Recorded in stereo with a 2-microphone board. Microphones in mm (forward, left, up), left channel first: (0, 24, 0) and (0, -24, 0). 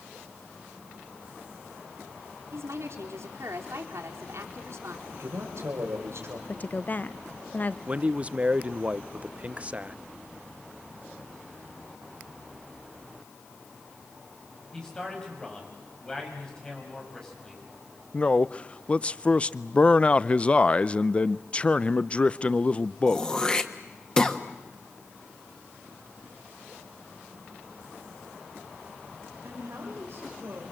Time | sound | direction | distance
2.5 | a woman speaking | 80° right | 3.5 m
5.1 | a man speaking | 75° right (ahead or behind) | 4.5 m
6.5 | a woman speaking | 40° left (ahead or behind) | 0.8 m
7.9 | a man speaking | 30° right (ahead or behind) | 0.6 m
14.7 | a man speaking | 15° left (ahead or behind) | 6.5 m
18.1 | a man speaking | 25° left (ahead or behind) | 0.5 m
23.1 | throat clearing | 20° left (ahead or behind) | 1.4 m
29.4 | a woman speaking | 55° right (ahead or behind) | 5.5 m